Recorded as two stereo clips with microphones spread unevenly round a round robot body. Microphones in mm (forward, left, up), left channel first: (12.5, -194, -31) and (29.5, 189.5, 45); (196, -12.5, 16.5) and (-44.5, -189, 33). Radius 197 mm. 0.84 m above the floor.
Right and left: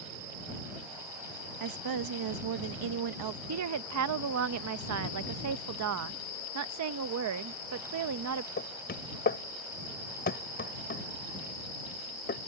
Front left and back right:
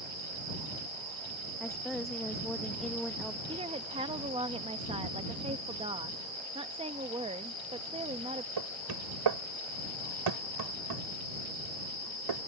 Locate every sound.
1.6 s a woman speaking: 125° left
3.5 s a woman speaking: 140° left
8.6 s knocking: 160° right